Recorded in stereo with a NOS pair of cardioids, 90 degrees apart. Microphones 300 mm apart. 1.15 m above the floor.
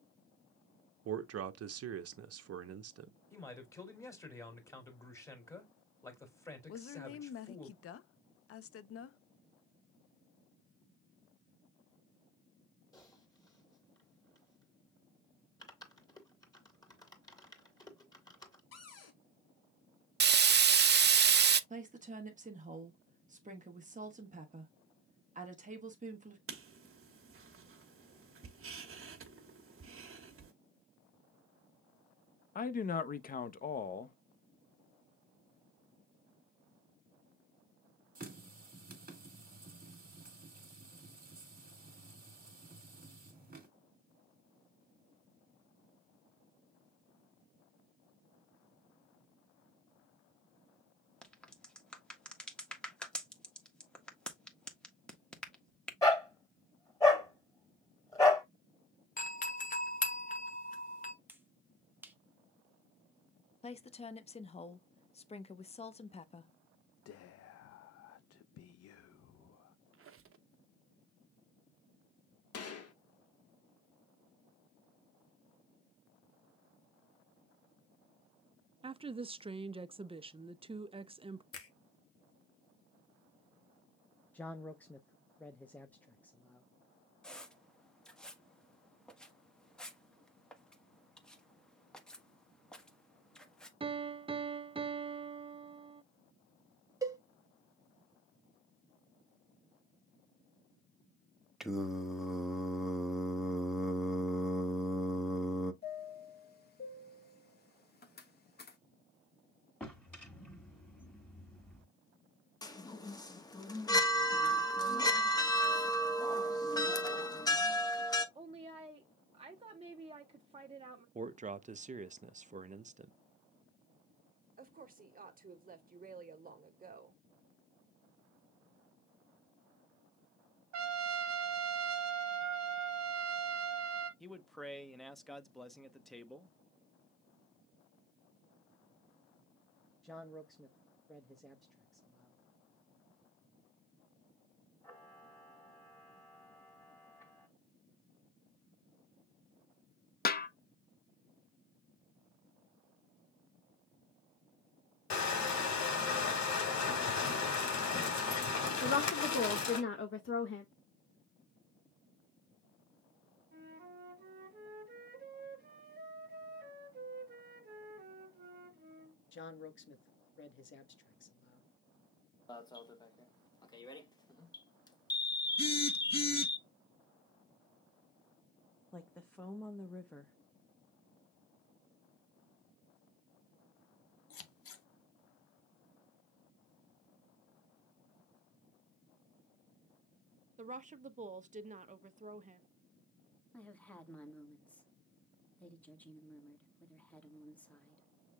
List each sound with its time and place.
1.1 s a man speaking: 55° right, 0.9 m
3.3 s a man speaking: 10° left, 3 m
6.7 s a woman speaking: 50° left, 0.7 m
12.9 s typing on a keyboard: 10° left, 3 m
18.7 s a cupboard door: 60° left, 2 m
20.2 s frying: 35° right, 0.6 m
21.7 s a woman speaking: 25° right, 1.3 m
26.5 s writing: 45° right, 1.5 m
32.5 s a man speaking: 30° left, 0.7 m
38.1 s a running tap: 30° right, 1.9 m
51.2 s a crack: 5° left, 1.4 m
56.0 s a dog barking: 10° left, 3 m
59.2 s a doorbell: 25° left, 1.7 m
61.3 s a finger snap: 5° right, 1.0 m
63.6 s a woman speaking: 20° left, 0.9 m
67.0 s whispering: 55° left, 0.5 m
69.9 s a squeak: 45° right, 0.8 m
72.5 s a gunshot: 55° left, 1.5 m
78.8 s a woman speaking: 20° right, 0.6 m
81.5 s a finger snap: 45° left, 1.6 m
84.3 s a man speaking: 5° left, 0.5 m
87.2 s a squeak: straight ahead, 1.2 m
93.8 s a piano: 20° right, 0.5 m
97.0 s a cowbell: 10° right, 1.1 m
101.6 s singing: straight ahead, 1.0 m
105.8 s a chime: 35° left, 1.5 m
109.8 s a drawer: 5° left, 2.5 m
112.6 s a chime: 10° left, 1.2 m
118.3 s a woman speaking: 20° right, 1.1 m
121.2 s a man speaking: 25° right, 0.6 m
124.6 s a woman speaking: 30° right, 1.7 m
130.7 s a trumpet: 65° right, 1.3 m
134.2 s a man speaking: straight ahead, 0.9 m
140.0 s a man speaking: straight ahead, 0.9 m
144.8 s a camera shutter: 10° left, 3 m
150.2 s a snare drum: 30° left, 0.9 m
155.1 s crushing: 65° left, 2.5 m
158.8 s a woman speaking: 40° left, 1.4 m
163.5 s a flute: 35° right, 1.3 m
169.3 s a man speaking: 40° left, 1.3 m
172.5 s an alarm: 15° left, 0.9 m
175.6 s a phone buzzing: 20° left, 1.0 m
178.9 s a woman speaking: 5° left, 0.8 m
184.3 s scissors: 50° left, 1.3 m
190.6 s a woman speaking: 25° right, 0.8 m
193.5 s a woman speaking: 5° left, 1.6 m